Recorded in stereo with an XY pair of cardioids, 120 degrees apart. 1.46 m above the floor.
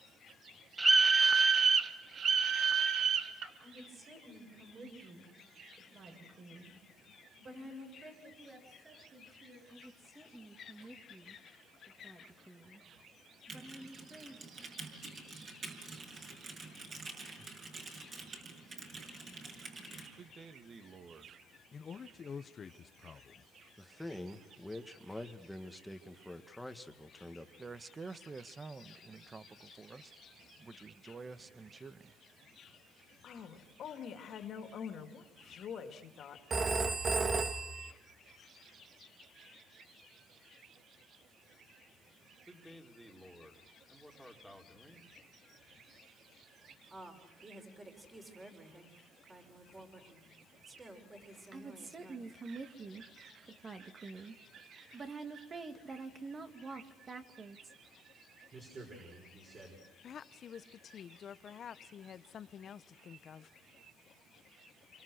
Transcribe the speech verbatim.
I would certainly come with you, replied the queen. But I am afraid that you have such good cheer. I would certainly come with you, replied the queen. But I am afraid. Good day to thee, Lord. In order to illustrate this problem, the thing, which might have been mistaken for a tricycle, turned up. There is scarcely a sound in a tropical forest which is joyous and cheering. Oh, if only it had no owner. What joy, she thought. Good day to thee, Lord. And what art thou doing? Ah, oh, he has a good excuse for everything, cried Lord Warburton. Still, with his I would certainly run. come with you, replied the queen, but I am afraid that I cannot walk backwards. Mister Vane, he said. Perhaps he was fatigued, or perhaps he had something else to think of.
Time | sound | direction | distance
0.8 | a scream | 10° right | 1.1 m
3.6 | a woman speaking | 45° right | 7.5 m
8.2 | a woman speaking | 25° right | 8 m
9.7 | a woman speaking | 10° right | 2.5 m
13.5 | typing on a keyboard | 35° right | 6.5 m
20.2 | a man speaking | 40° right | 2 m
21.7 | a man speaking | 35° left | 1.0 m
23.8 | a man speaking | 5° left | 1.8 m
27.6 | a man speaking | 25° right | 1.0 m
33.2 | a woman speaking | 55° left | 2.5 m
36.5 | a phone ringing | 35° right | 1.3 m
42.5 | a man speaking | 5° right | 3 m
46.9 | a woman speaking | 20° right | 5 m
51.5 | a woman speaking | 30° right | 2 m
58.5 | a man speaking | 35° right | 6 m
60.0 | a woman speaking | 45° left | 0.8 m